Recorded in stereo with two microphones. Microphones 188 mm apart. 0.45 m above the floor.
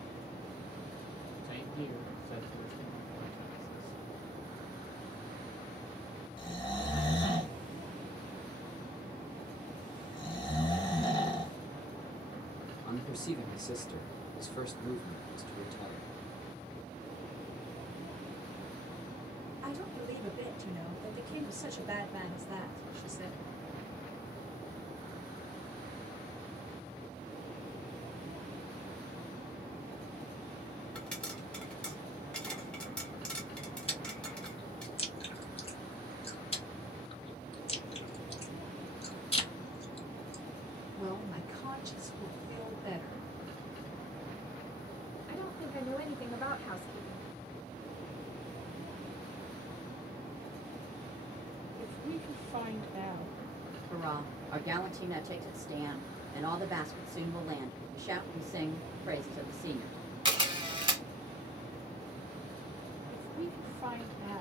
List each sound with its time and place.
1.4 s a man speaking: 20° left (ahead or behind), 1.1 m; by 4.0 s 30° left (ahead or behind), 1.3 m
6.4 s snoring: 25° left (ahead or behind), 0.8 m
12.8 s a man speaking: 20° left (ahead or behind), 1.2 m
19.6 s a woman speaking: 20° right (ahead or behind), 1.5 m
30.9 s a pop: 5° left (ahead or behind), 1.0 m
33.9 s chewing: 30° left (ahead or behind), 0.7 m
36.5 s chewing: 35° left (ahead or behind), 1.1 m
41.0 s a woman speaking: 20° right (ahead or behind), 1.5 m
45.3 s a woman speaking: 5° left (ahead or behind), 0.9 m
51.8 s a woman speaking: 35° right (ahead or behind), 0.9 m
53.9 s a woman speaking: 20° right (ahead or behind), 0.7 m
60.2 s a camera shutter: 25° right (ahead or behind), 1.1 m
63.1 s a woman speaking: 15° right (ahead or behind), 1.6 m